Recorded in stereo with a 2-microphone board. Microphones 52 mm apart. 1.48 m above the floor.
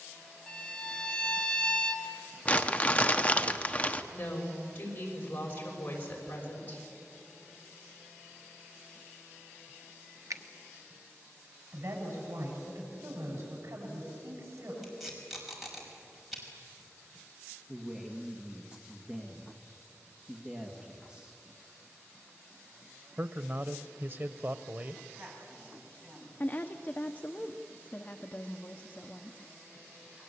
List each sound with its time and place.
0.5 s a violin: 20° left (ahead or behind), 1.7 m
2.5 s crumpling: 25° left (ahead or behind), 1.1 m
4.1 s a woman speaking: 35° left (ahead or behind), 6.5 m
10.3 s a finger snap: 80° right, 1.1 m
11.7 s a woman speaking: 80° right, 9 m
14.8 s tape being pulled: centre (ahead or behind), 5.5 m
17.7 s a man speaking: 15° right (ahead or behind), 2 m
23.2 s a man speaking: 40° right (ahead or behind), 0.9 m
25.1 s a woman speaking: 35° right (ahead or behind), 8 m
26.4 s a woman speaking: 30° left (ahead or behind), 0.9 m